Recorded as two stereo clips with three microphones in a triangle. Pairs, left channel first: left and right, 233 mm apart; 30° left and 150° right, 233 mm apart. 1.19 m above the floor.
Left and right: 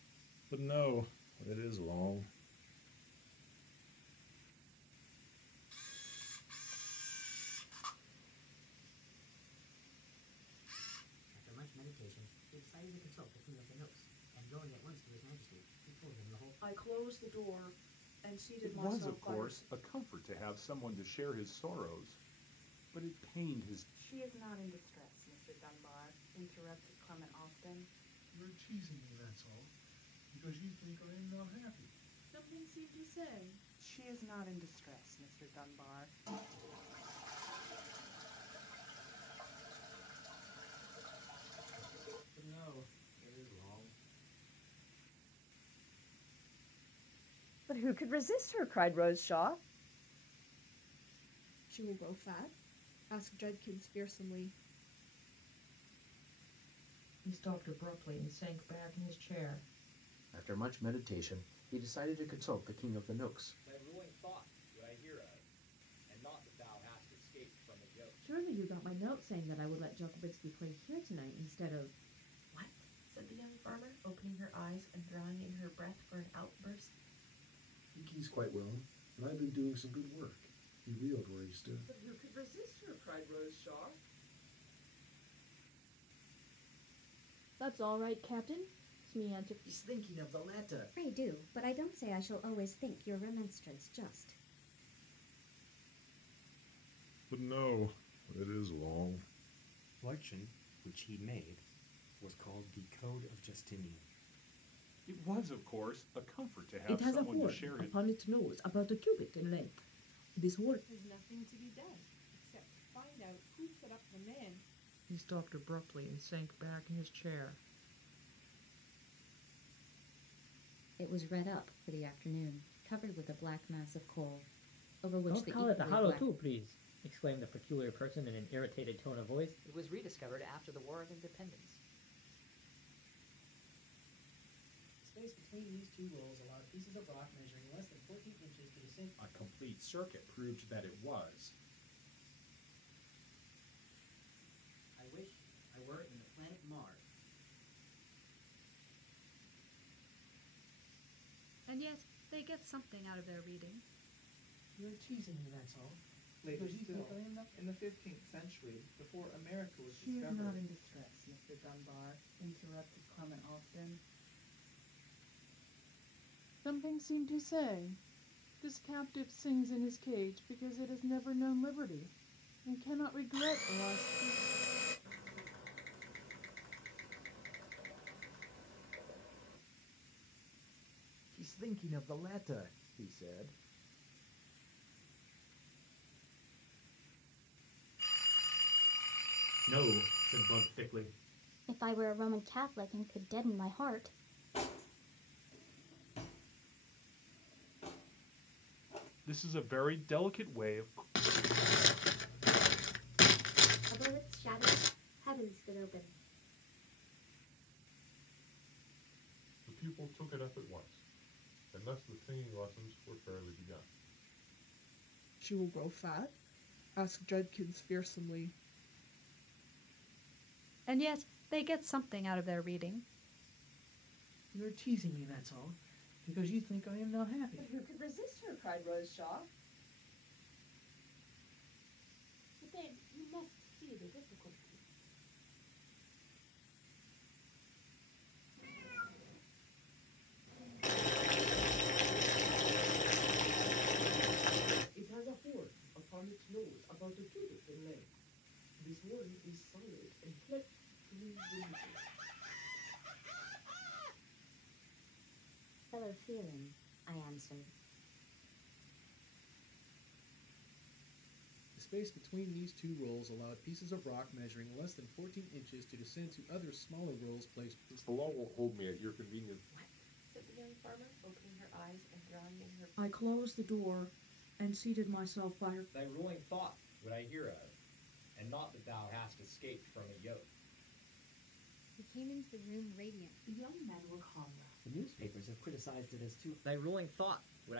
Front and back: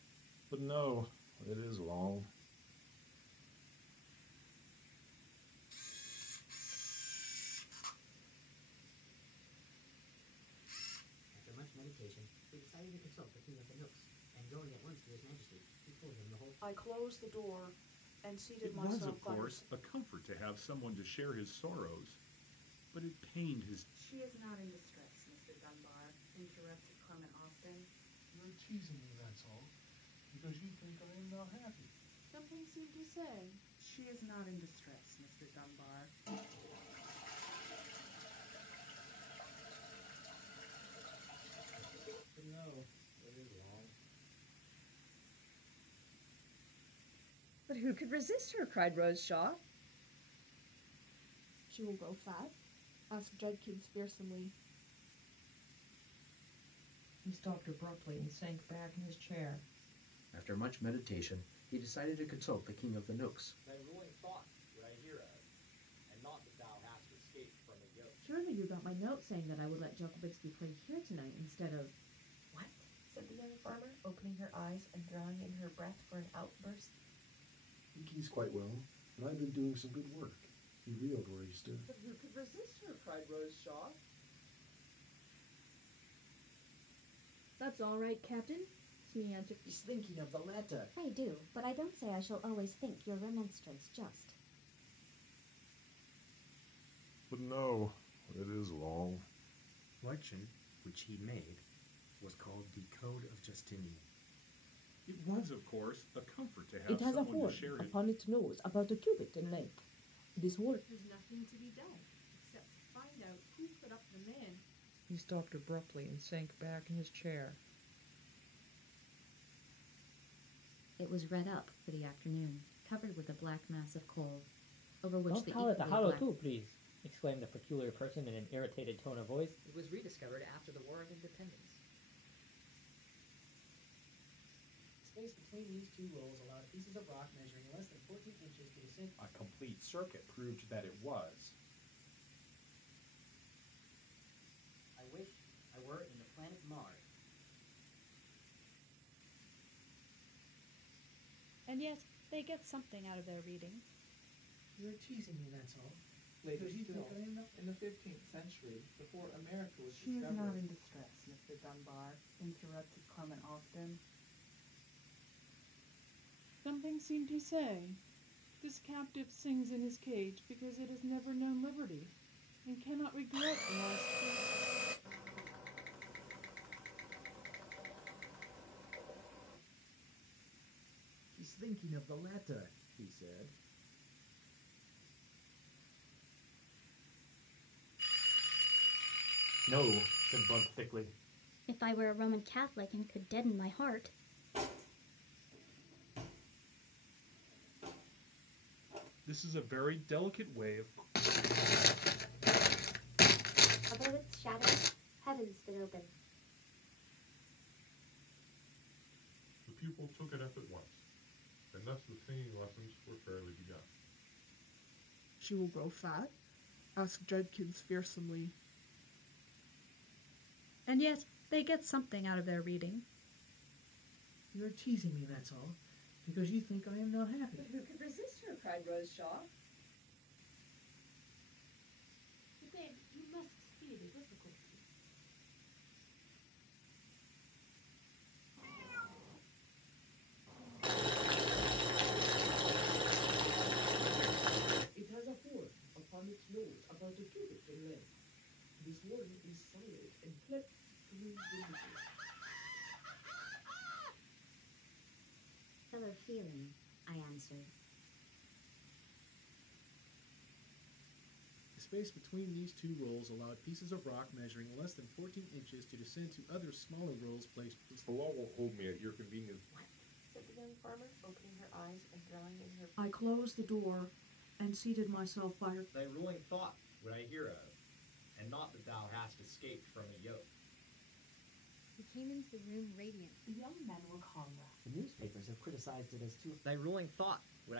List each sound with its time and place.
0.5 s a man speaking: 140° left, 0.7 m
5.7 s a camera shutter: 10° left, 1.1 m
11.3 s a man speaking: 95° left, 3.5 m
16.6 s a woman speaking: 120° left, 3 m
18.6 s a man speaking: 20° left, 0.8 m
23.9 s a woman speaking: 175° left, 2.0 m
28.3 s a man speaking: 100° left, 3 m
32.3 s a woman speaking: 75° right, 1.4 m
33.8 s a woman speaking: straight ahead, 1.1 m
36.3 s a toilet flushing: 20° right, 1.9 m
42.4 s a man speaking: 165° left, 3 m
47.7 s a woman speaking: 170° left, 0.6 m
51.7 s a woman speaking: 145° left, 0.8 m
57.2 s a woman speaking: 150° left, 3 m
60.3 s a man speaking: 15° right, 1.4 m
63.6 s a man speaking: 140° left, 2.5 m
68.2 s a woman speaking: 120° right, 0.7 m
72.5 s a woman speaking: 80° right, 2.5 m
78.0 s a man speaking: 95° right, 1.6 m
81.9 s a woman speaking: 80° right, 2 m
87.6 s a woman speaking: 155° right, 0.6 m
89.7 s a man speaking: 80° right, 2 m
91.0 s a woman speaking: 140° left, 1.1 m
97.3 s a man speaking: 100° left, 0.5 m
100.0 s a man speaking: 45° left, 1.0 m
105.1 s a man speaking: straight ahead, 1.1 m
106.9 s a woman speaking: 95° left, 0.7 m
110.9 s a woman speaking: 35° left, 1.2 m
115.1 s a woman speaking: 100° right, 0.6 m
121.0 s a woman speaking: 50° left, 1.0 m
125.3 s a man speaking: 85° left, 0.5 m
129.7 s a man speaking: 175° right, 1.2 m
135.0 s a man speaking: 150° left, 3 m
139.2 s a man speaking: 110° left, 1.1 m
145.0 s a man speaking: 110° left, 3 m
151.7 s a woman speaking: 85° right, 0.6 m
154.8 s a man speaking: 160° left, 3 m
156.4 s a woman speaking: 145° left, 3 m
159.9 s a woman speaking: 60° right, 1.0 m
166.7 s a woman speaking: 160° left, 0.8 m
173.3 s a blender: 125° left, 3 m
175.1 s typing on a keyboard: 65° right, 2 m
181.3 s a man speaking: 175° right, 0.7 m
188.0 s a phone ringing: 15° left, 0.8 m
189.7 s a man speaking: 75° right, 1.3 m
191.7 s a woman speaking: 15° right, 0.5 m
194.5 s cutlery clinking: 150° left, 1.3 m
199.3 s a man speaking: 175° left, 0.8 m
201.2 s crumpling: 70° left, 0.6 m
203.9 s a woman speaking: 125° left, 3 m
209.7 s a man speaking: 20° left, 1.8 m
215.4 s a woman speaking: 50° left, 0.6 m
220.9 s a woman speaking: 5° right, 0.6 m
224.5 s a man speaking: 5° left, 1.0 m
227.6 s a woman speaking: 160° left, 3 m
232.6 s a woman speaking: 25° left, 1.7 m
238.6 s a cat meowing: 75° right, 1.6 m
240.8 s boiling: 145° left, 1.0 m
244.9 s a woman speaking: 155° left, 3 m
251.4 s laughter: 150° right, 1.4 m
255.9 s a woman speaking: 15° left, 1.7 m
261.8 s a man speaking: 50° left, 0.8 m
267.9 s a man speaking: 160° left, 1.4 m
269.7 s a woman speaking: 45° right, 2 m
273.0 s a woman speaking: 130° right, 0.8 m
275.9 s a man speaking: 45° left, 1.8 m
282.0 s a woman speaking: 60° left, 0.6 m
283.5 s a woman speaking: 100° left, 2.5 m
284.9 s a man speaking: 140° left, 1.2 m
286.6 s a man speaking: 120° right, 0.5 m